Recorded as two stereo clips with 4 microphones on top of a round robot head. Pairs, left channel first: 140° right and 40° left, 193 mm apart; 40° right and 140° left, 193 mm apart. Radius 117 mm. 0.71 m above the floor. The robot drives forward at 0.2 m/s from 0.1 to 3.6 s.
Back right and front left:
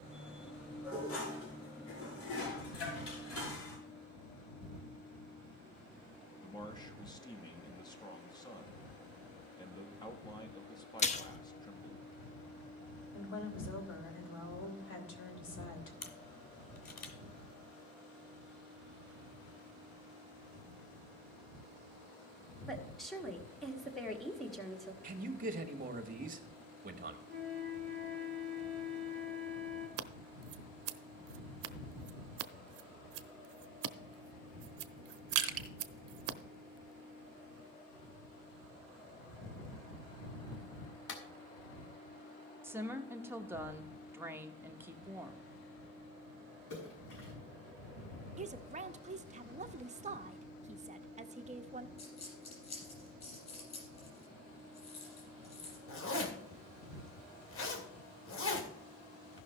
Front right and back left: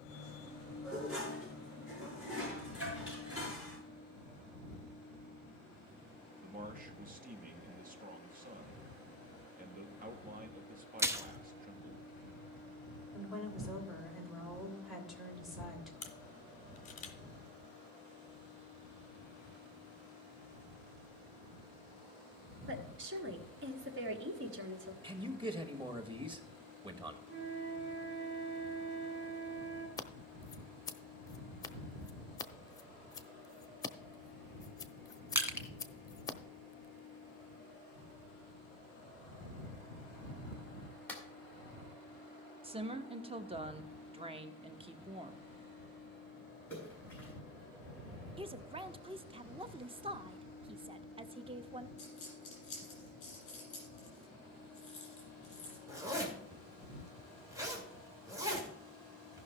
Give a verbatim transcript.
The marsh was steaming in the strong sun, and the outline of the spyglass trembled. And when it was over, and Raoul had turned aside to it, but surely it is a very easy journey to... Can you get any more of these? Went on. Simmer until done, drain, and keep warm. Here's a grand place to have a lovely slide, he said as he gave one.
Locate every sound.
0.8 s dishes clattering: 135° right, 6 m
6.4 s a man speaking: 160° left, 1.5 m
11.0 s a splash: 155° right, 1.0 m
13.1 s a woman speaking: 135° right, 3 m
16.0 s a camera shutter: 95° right, 1.7 m
22.7 s a woman speaking: 135° left, 1.6 m
25.0 s a man speaking: 75° left, 1.5 m
27.3 s a flute: 175° left, 3.5 m
30.0 s scissors: 30° left, 0.5 m
35.4 s crushing: 55° left, 1.1 m
41.1 s a clap: 125° right, 2 m
42.6 s a woman speaking: 110° left, 1.0 m
46.7 s a splash: 125° right, 7 m
48.4 s a woman speaking: 85° left, 0.8 m
52.0 s a dropped coin: 95° right, 5.5 m
55.9 s a zipper: 150° right, 2.5 m